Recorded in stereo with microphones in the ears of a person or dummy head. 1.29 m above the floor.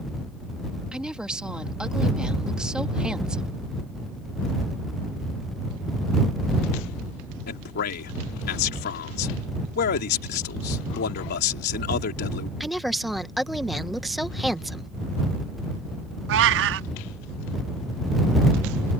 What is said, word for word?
I never saw an ugly man look so handsome. And pray, asked Franz. Where are these pistols, blunderbusses, and other deadly... I never saw an ugly man look so handsome.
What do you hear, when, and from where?
0.9 s a woman speaking: 5° right (ahead or behind)
7.5 s a man speaking: 60° left (ahead or behind)
12.6 s a woman speaking: centre (ahead or behind)
16.3 s a cat meowing: 70° right (ahead or behind)